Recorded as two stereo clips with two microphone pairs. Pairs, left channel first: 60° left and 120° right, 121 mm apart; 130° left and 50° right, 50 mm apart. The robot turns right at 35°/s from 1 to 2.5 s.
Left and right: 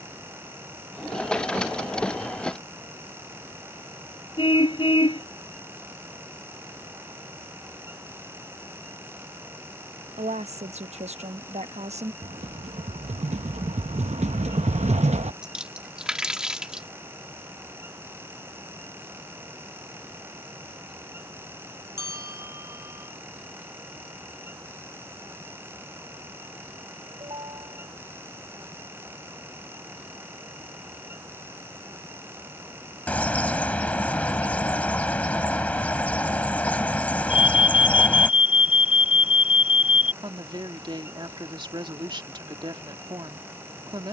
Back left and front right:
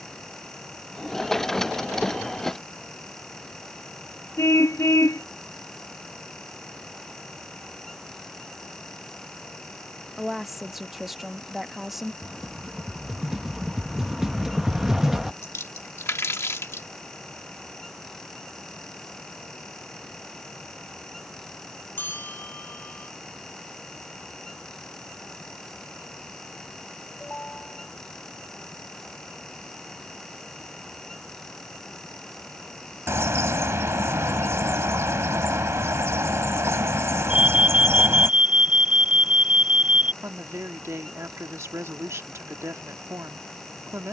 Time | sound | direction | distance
4.4 | a car horn | 110° left | ?
10.2 | a woman speaking | 135° right | ?
12.2 | a rattle | 130° right | ?
15.4 | a splash | 160° left | ?
22.0 | a bell | 175° left | ?
27.2 | a ringtone | 170° right | ?
33.1 | a bird | 20° right | ?
37.3 | an alarm | 20° left | ?
40.2 | a woman speaking | 70° right | ?